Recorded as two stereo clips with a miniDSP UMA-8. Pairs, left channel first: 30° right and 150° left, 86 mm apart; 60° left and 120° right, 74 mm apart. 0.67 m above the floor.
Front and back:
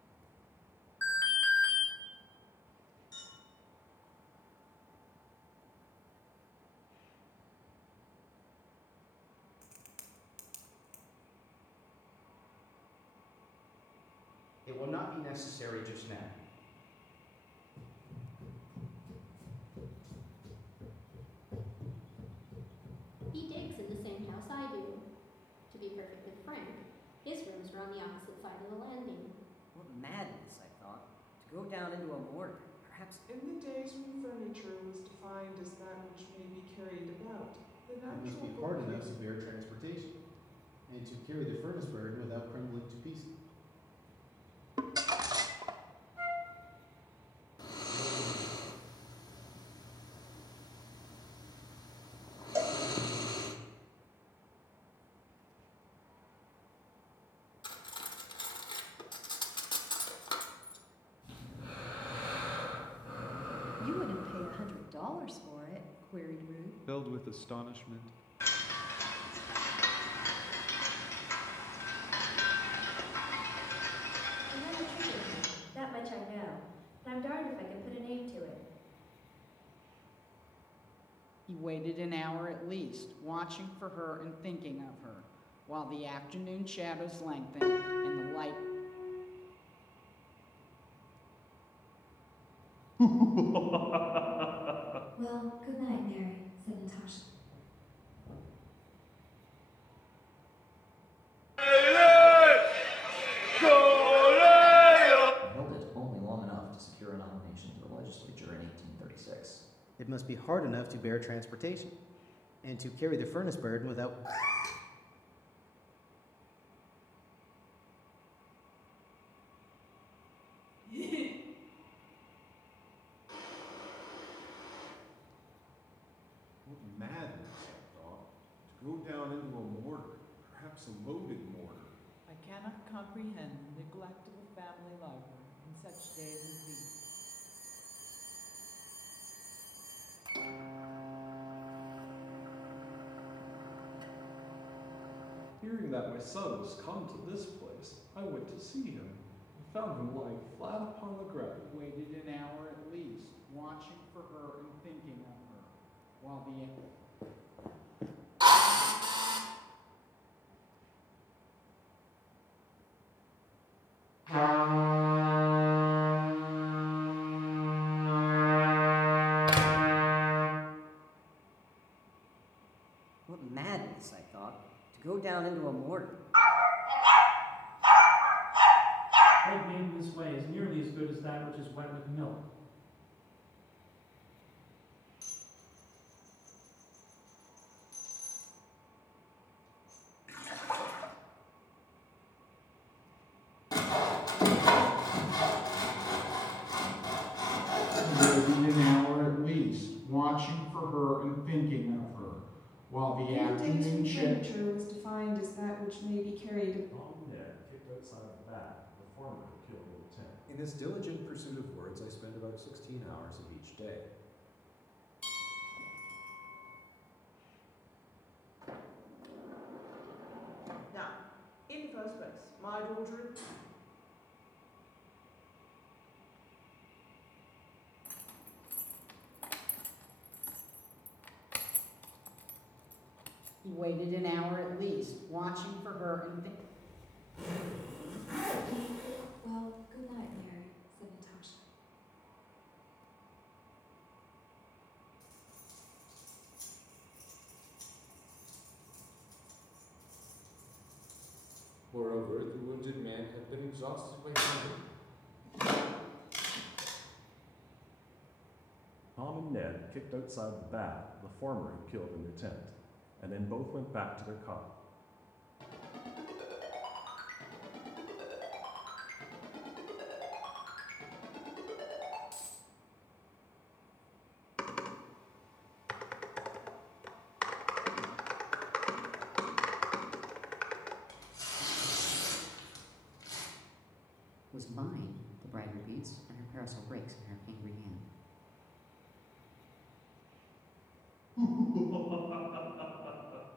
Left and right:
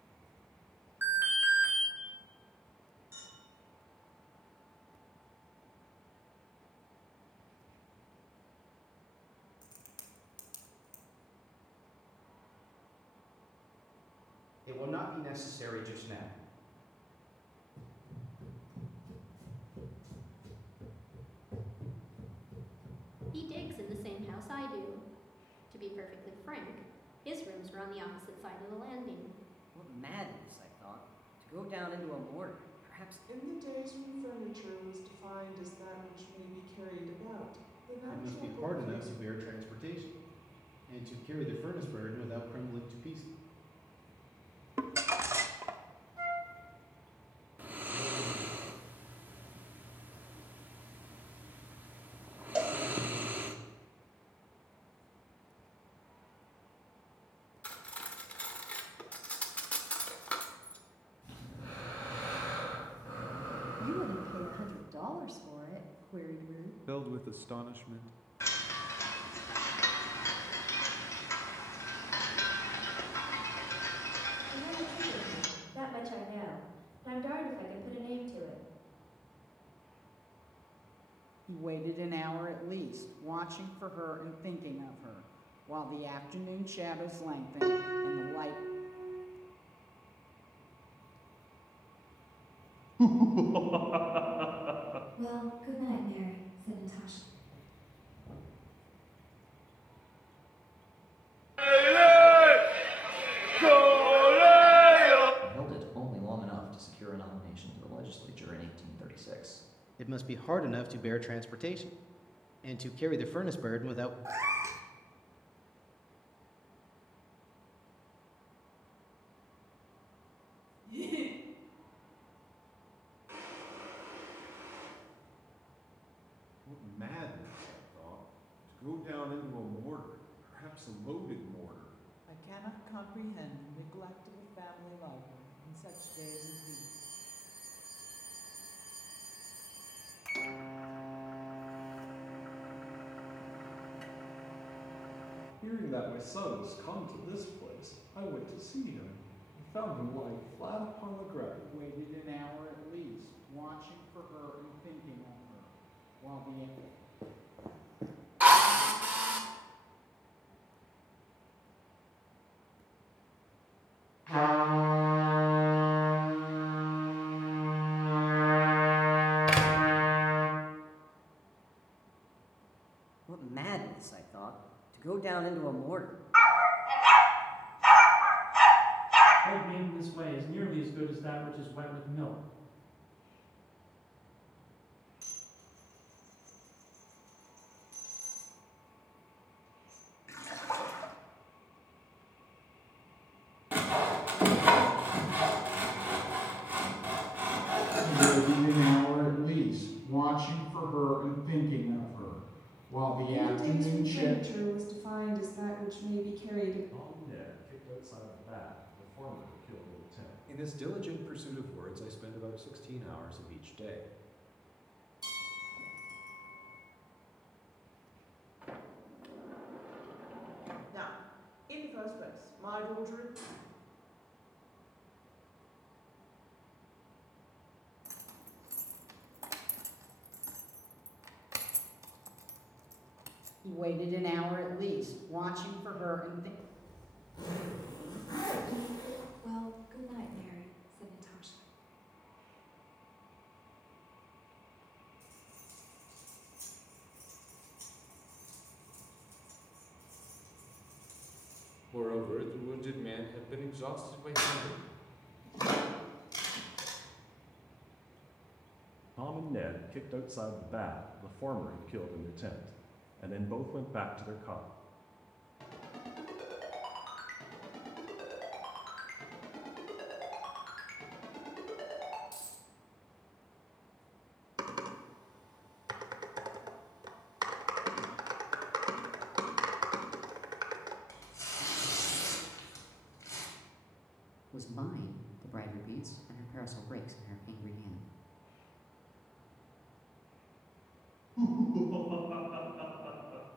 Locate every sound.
1.0 s an alarm: 75° right, 2 m
3.1 s a clink: 65° right, 3.5 m
9.6 s a crack: 70° left, 1.1 m
14.7 s a man speaking: 80° right, 2.5 m
17.8 s running footsteps: 110° right, 3 m; by 24.3 s 45° right, 5 m
23.3 s a woman speaking: 35° right, 1.5 m
29.8 s a man speaking: 70° right, 1.0 m
33.3 s a woman speaking: 135° right, 2.5 m
38.1 s a man speaking: 170° left, 1.3 m
44.8 s crumpling: 175° right, 0.6 m
46.2 s a flute: 145° right, 1.9 m
47.6 s snoring: 60° right, 0.8 m
52.5 s a cowbell: 175° left, 1.0 m
57.6 s cutlery clinking: 10° right, 0.9 m
61.2 s breathing: 5° right, 4 m
63.8 s a woman speaking: 115° right, 1.0 m
66.9 s a man speaking: 90° right, 0.6 m
68.4 s a chime: 20° left, 1.0 m
74.5 s a woman speaking: 105° right, 3.5 m
81.5 s a woman speaking: 105° right, 0.7 m
87.6 s a piano: 90° right, 0.5 m
93.0 s laughter: 70° right, 0.7 m
95.2 s a woman speaking: 105° right, 4 m
97.3 s breathing: 10° right, 1.8 m
101.6 s singing: 95° right, 0.5 m
105.4 s a man speaking: 165° left, 1.3 m
110.0 s a man speaking: 10° right, 0.6 m
114.2 s a cat meowing: 75° right, 0.9 m
120.9 s a giggle: 85° right, 4.5 m
123.3 s a drawer: 65° right, 1.6 m
126.7 s a man speaking: 165° right, 1.1 m
132.3 s a woman speaking: 35° left, 1.2 m
135.9 s a bell: 25° left, 4 m
140.2 s a microwave: 145° left, 0.7 m
145.6 s a man speaking: 75° left, 1.3 m
151.6 s a woman speaking: 125° right, 1.1 m
156.8 s footsteps: 70° right, 2 m; by 158.2 s 115° right, 1.0 m
158.4 s a drill: 170° left, 1.6 m
164.3 s a trumpet: 15° right, 4.5 m
169.5 s a door slam: 140° left, 1.6 m
173.3 s a man speaking: 100° left, 0.9 m
176.3 s a dog barking: 145° left, 1.7 m
179.4 s a man speaking: 10° right, 5 m
185.2 s dishes clattering: 70° right, 2 m
190.3 s a splash: 25° left, 0.8 m
193.7 s sawing: 60° right, 1.4 m
198.0 s a woman speaking: 35° left, 4.5 m
203.3 s a woman speaking: 100° right, 4 m
206.9 s a man speaking: 45° right, 4 m
210.5 s a man speaking: 50° right, 1.4 m
215.2 s a bell: 100° right, 3.5 m
218.6 s a sliding door: 170° left, 1.2 m
220.9 s a woman speaking: 85° right, 2 m
223.3 s a gunshot: 35° right, 5.5 m
228.1 s keys jangling: 95° right, 0.7 m
233.6 s a woman speaking: 160° right, 1.8 m
236.6 s a zipper: 55° left, 2 m
239.4 s a woman speaking: 40° right, 2.5 m
245.2 s keys jangling: 70° right, 3 m
251.9 s a man speaking: 155° left, 1.8 m
254.3 s a crack: 40° left, 2.5 m
259.2 s a man speaking: straight behind, 0.7 m
265.6 s a ringtone: 25° right, 3 m
272.3 s a dropped coin: 50° left, 2 m
274.6 s typing on a keyboard: 110° right, 0.8 m
281.1 s tearing paper: 15° left, 1.7 m
284.5 s a man speaking: 100° left, 1.2 m
291.4 s laughter: 35° right, 3.5 m